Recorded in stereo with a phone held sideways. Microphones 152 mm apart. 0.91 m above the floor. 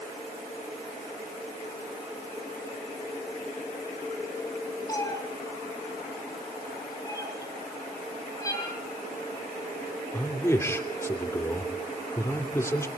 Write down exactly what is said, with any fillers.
I wish, said the girl, that I possessed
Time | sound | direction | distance
4.9 | a cat meowing | 20° left (ahead or behind) | 4.5 m
10.1 | a man speaking | 20° left (ahead or behind) | 2.5 m